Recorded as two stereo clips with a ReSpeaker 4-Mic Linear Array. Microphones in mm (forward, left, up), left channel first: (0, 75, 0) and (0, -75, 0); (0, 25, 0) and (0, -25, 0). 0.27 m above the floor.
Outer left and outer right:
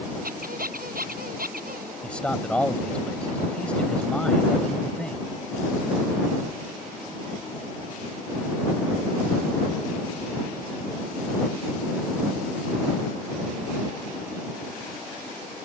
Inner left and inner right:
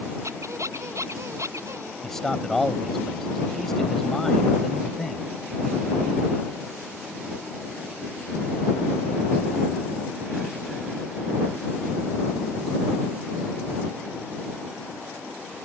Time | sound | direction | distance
0.2 | a squeak | 75° right (ahead or behind) | ?
2.0 | a man speaking | 10° left (ahead or behind) | ?